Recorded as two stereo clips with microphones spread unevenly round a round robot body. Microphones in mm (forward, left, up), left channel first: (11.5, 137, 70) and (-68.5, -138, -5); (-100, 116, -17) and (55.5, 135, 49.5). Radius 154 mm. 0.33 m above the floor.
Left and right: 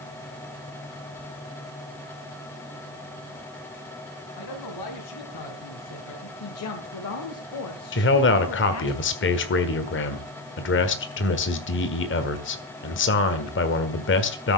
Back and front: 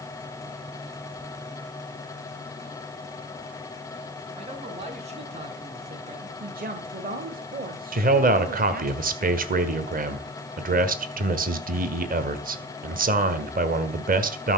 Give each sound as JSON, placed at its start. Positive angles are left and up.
{"t": 4.4, "sound": "a man speaking", "azimuth_deg": 60, "distance_m": 3.5}
{"t": 6.4, "sound": "a woman speaking", "azimuth_deg": 40, "distance_m": 1.7}
{"t": 7.9, "sound": "a man speaking", "azimuth_deg": 30, "distance_m": 1.7}